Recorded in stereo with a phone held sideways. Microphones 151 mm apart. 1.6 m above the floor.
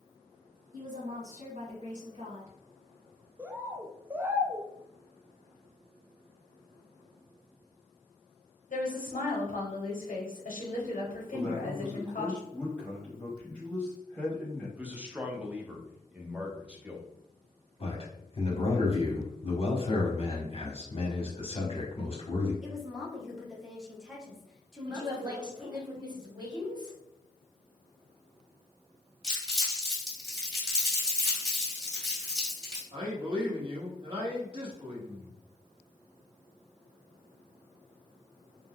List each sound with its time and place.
0.7 s a woman speaking: 60° right (ahead or behind), 1.6 m
3.4 s a bird: 15° right (ahead or behind), 0.5 m
8.7 s a woman speaking: 60° left (ahead or behind), 1.0 m
11.3 s a man speaking: 10° left (ahead or behind), 0.9 m
14.8 s a man speaking: 10° right (ahead or behind), 0.7 m
17.8 s a man speaking: 40° left (ahead or behind), 0.9 m
22.6 s a woman speaking: 5° right (ahead or behind), 0.9 m
24.9 s a woman speaking: 25° right (ahead or behind), 1.2 m
29.2 s crumpling: 25° right (ahead or behind), 1.5 m
32.9 s a man speaking: 35° right (ahead or behind), 1.0 m